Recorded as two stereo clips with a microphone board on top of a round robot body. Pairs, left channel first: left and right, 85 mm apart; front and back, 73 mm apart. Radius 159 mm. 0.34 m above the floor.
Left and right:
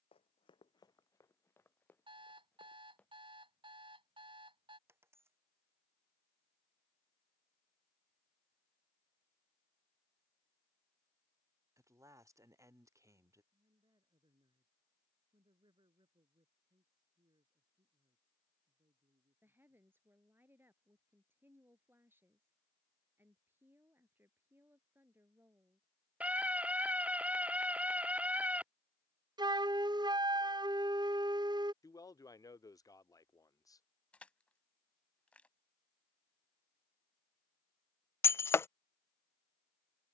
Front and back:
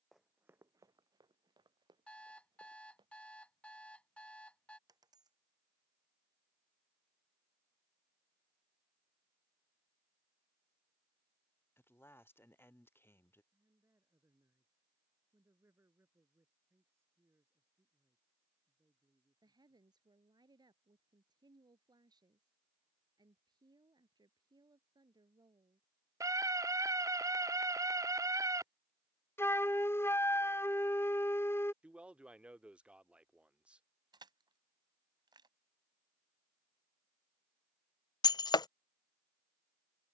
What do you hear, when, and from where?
0.1 s running footsteps: 85° left; by 3.1 s 165° left
2.1 s an alarm clock: 75° right
4.9 s a dropped coin: 150° right
11.8 s a man speaking: 50° right
13.5 s a man speaking: 125° right
19.4 s a woman speaking: 155° right
26.2 s a scream: 160° right
29.4 s a flute: 55° right
31.8 s a man speaking: 110° left
34.1 s crushing: 165° left
38.2 s breaking glass: 30° left